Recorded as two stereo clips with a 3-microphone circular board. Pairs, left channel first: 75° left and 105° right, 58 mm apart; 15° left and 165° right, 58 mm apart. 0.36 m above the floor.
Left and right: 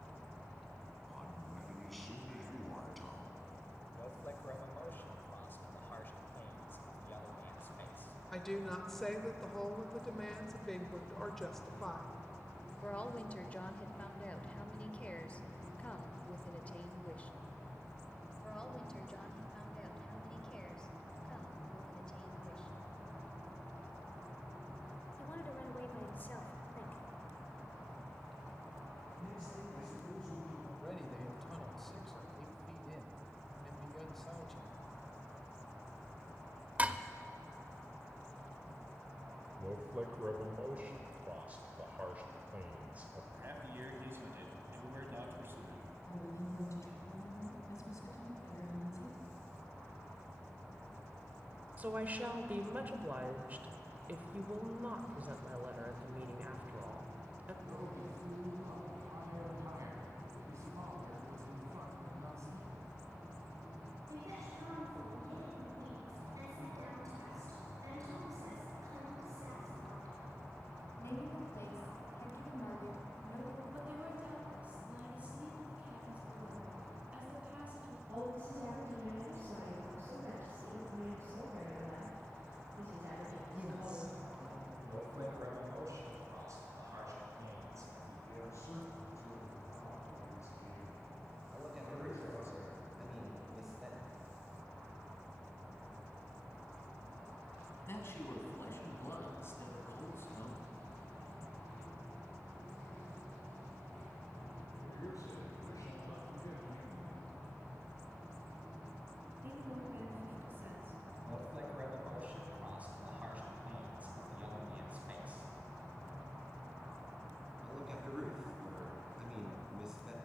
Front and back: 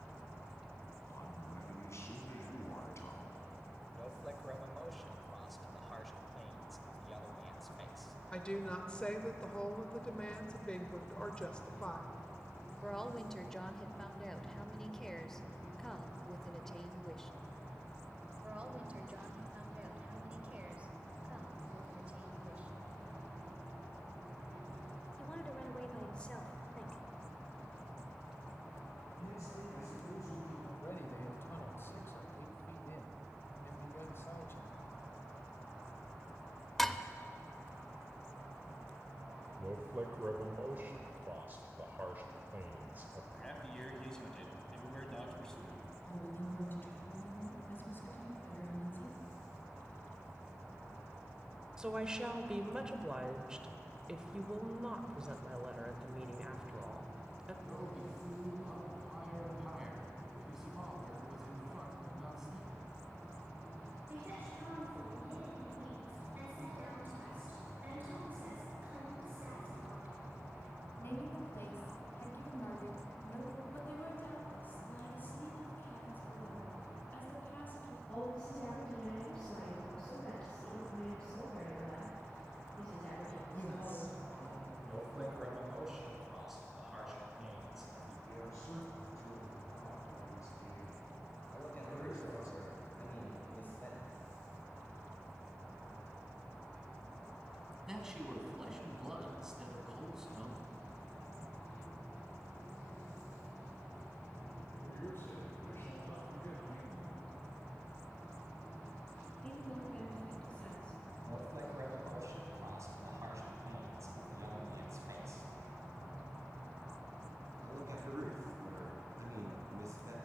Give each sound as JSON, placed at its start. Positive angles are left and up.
{"t": 1.1, "sound": "a man speaking", "azimuth_deg": -15, "distance_m": 2.5}
{"t": 3.9, "sound": "a man speaking", "azimuth_deg": 105, "distance_m": 1.4}
{"t": 8.3, "sound": "a woman speaking", "azimuth_deg": 5, "distance_m": 0.8}
{"t": 12.8, "sound": "a woman speaking", "azimuth_deg": 85, "distance_m": 0.9}
{"t": 18.4, "sound": "a woman speaking", "azimuth_deg": 145, "distance_m": 1.4}
{"t": 25.2, "sound": "a woman speaking", "azimuth_deg": 70, "distance_m": 1.0}
{"t": 29.2, "sound": "a man speaking", "azimuth_deg": -15, "distance_m": 6.5}
{"t": 30.6, "sound": "a man speaking", "azimuth_deg": -10, "distance_m": 1.2}
{"t": 36.8, "sound": "dishes clattering", "azimuth_deg": -65, "distance_m": 0.5}
{"t": 39.6, "sound": "a man speaking", "azimuth_deg": -145, "distance_m": 1.0}
{"t": 43.3, "sound": "a man speaking", "azimuth_deg": -60, "distance_m": 2.0}
{"t": 46.1, "sound": "a woman speaking", "azimuth_deg": 65, "distance_m": 2.5}
{"t": 51.8, "sound": "a woman speaking", "azimuth_deg": -100, "distance_m": 1.0}
{"t": 57.6, "sound": "a man speaking", "azimuth_deg": -80, "distance_m": 3.0}
{"t": 64.1, "sound": "a woman speaking", "azimuth_deg": -105, "distance_m": 4.5}
{"t": 71.0, "sound": "a woman speaking", "azimuth_deg": 50, "distance_m": 2.5}
{"t": 73.7, "sound": "a woman speaking", "azimuth_deg": -40, "distance_m": 4.0}
{"t": 78.1, "sound": "a woman speaking", "azimuth_deg": -55, "distance_m": 6.5}
{"t": 83.5, "sound": "a woman speaking", "azimuth_deg": -35, "distance_m": 3.0}
{"t": 84.8, "sound": "a man speaking", "azimuth_deg": -80, "distance_m": 4.5}
{"t": 88.2, "sound": "a man speaking", "azimuth_deg": 40, "distance_m": 5.5}
{"t": 91.5, "sound": "a man speaking", "azimuth_deg": -20, "distance_m": 1.7}
{"t": 97.9, "sound": "a man speaking", "azimuth_deg": 115, "distance_m": 2.5}
{"t": 104.8, "sound": "a man speaking", "azimuth_deg": 65, "distance_m": 4.5}
{"t": 109.4, "sound": "a woman speaking", "azimuth_deg": -55, "distance_m": 3.0}
{"t": 111.2, "sound": "a man speaking", "azimuth_deg": -165, "distance_m": 3.0}
{"t": 117.6, "sound": "a man speaking", "azimuth_deg": 180, "distance_m": 3.0}